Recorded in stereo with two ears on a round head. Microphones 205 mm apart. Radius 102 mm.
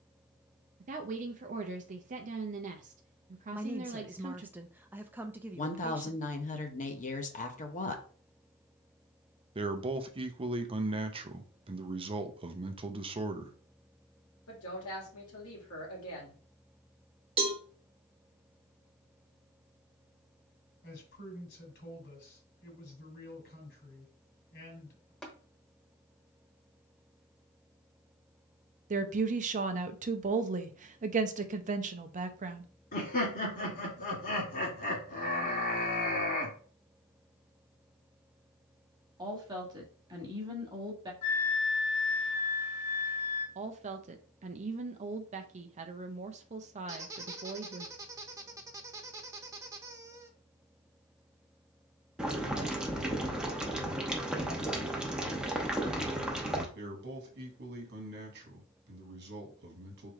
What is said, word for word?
Without waiting for orders, they sat down in the nest, and crossing their legs comfortably. Marston. I have come to give you one thousand nine hundred eight years after what? They are both equally unnatural and the result of mental disorder. But don't ask me to leave her again. As Prudence had told us, it was the real country, and their beauty shone out too boldly against a conventional background. All felt it, and even old Becky. All felt it, and even old Becky had a remorseful sigh for the boy who. They are both equally unnatural and the result of mental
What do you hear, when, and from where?
0.8 s a woman speaking: 35° right (ahead or behind), 0.5 m
3.5 s a woman speaking: 10° right (ahead or behind), 0.6 m
5.5 s a woman speaking: 35° left (ahead or behind), 0.8 m
9.6 s a man speaking: 25° right (ahead or behind), 0.6 m
14.5 s a woman speaking: 70° left (ahead or behind), 2 m
17.4 s a cowbell: 25° right (ahead or behind), 1.2 m
20.8 s a man speaking: 55° left (ahead or behind), 2.5 m
25.2 s tapping: 5° left (ahead or behind), 1.0 m
28.9 s a woman speaking: 35° right (ahead or behind), 0.6 m
32.9 s laughter: 40° left (ahead or behind), 2.5 m
39.2 s a woman speaking: 20° right (ahead or behind), 1.7 m
41.2 s a flute: 75° left (ahead or behind), 2.5 m
43.5 s a woman speaking: 30° right (ahead or behind), 0.5 m
46.9 s a squeak: 15° right (ahead or behind), 0.7 m
52.2 s boiling: 5° right (ahead or behind), 0.8 m
56.8 s a man speaking: 45° right (ahead or behind), 1.5 m